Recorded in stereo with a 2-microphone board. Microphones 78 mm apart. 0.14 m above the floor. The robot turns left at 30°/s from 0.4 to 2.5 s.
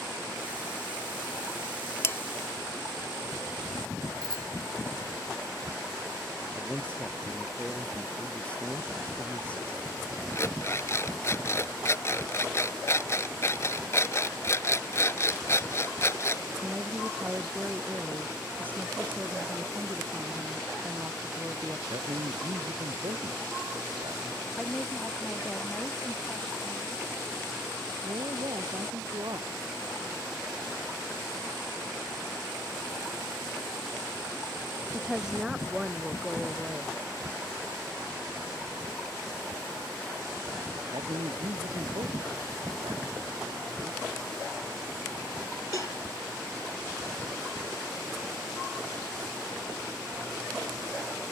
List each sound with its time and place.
2.0 s dishes clattering: 35° left (ahead or behind)
4.2 s a bicycle bell: 10° left (ahead or behind)
6.5 s a man speaking: 15° left (ahead or behind)
10.3 s an alarm clock: 35° left (ahead or behind)
16.6 s a woman speaking: 20° right (ahead or behind)
21.9 s a man speaking: 85° right
24.6 s a woman speaking: 10° left (ahead or behind)
28.0 s a woman speaking: 60° right (ahead or behind)
34.9 s a woman speaking: 5° right (ahead or behind)
40.9 s a man speaking: 75° right (ahead or behind)
45.7 s a cowbell: 50° left (ahead or behind)